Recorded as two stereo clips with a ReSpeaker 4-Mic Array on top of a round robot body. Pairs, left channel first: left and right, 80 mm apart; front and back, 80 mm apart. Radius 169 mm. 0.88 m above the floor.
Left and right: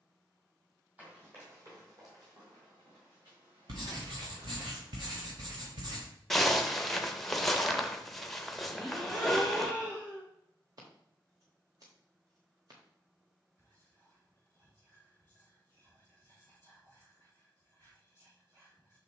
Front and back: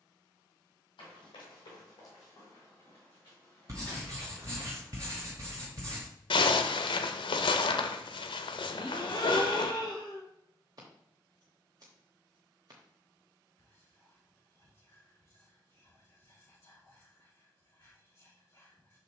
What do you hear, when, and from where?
1.0 s running footsteps: 20° right, 1.9 m; by 4.7 s 75° right, 4.5 m
3.7 s writing: 130° right, 1.0 m
6.3 s a zipper: straight ahead, 0.7 m
8.8 s a gasp: 15° right, 1.7 m
10.8 s scissors: 135° right, 0.9 m
13.6 s whispering: 60° right, 3.5 m